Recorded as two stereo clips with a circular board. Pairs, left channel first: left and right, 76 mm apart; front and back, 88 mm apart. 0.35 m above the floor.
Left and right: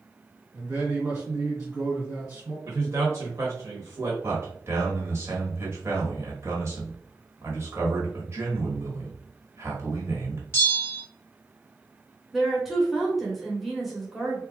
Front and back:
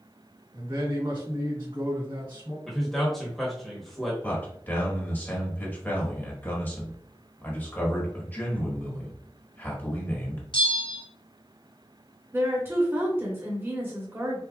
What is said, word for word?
And then he must needs go to that small... But his doubts and questioning fled. But down in the Sandpitch Valley at Gunnison, I discovered a genuine lily, happily named. There are two fountains in Venus's garden.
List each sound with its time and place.
0.5 s a man speaking: 130° right, 2 m
2.7 s a man speaking: 85° right, 1.0 m
4.2 s a man speaking: 60° right, 1.3 m
10.5 s a bell: 30° left, 0.9 m
12.3 s a woman speaking: 175° right, 1.0 m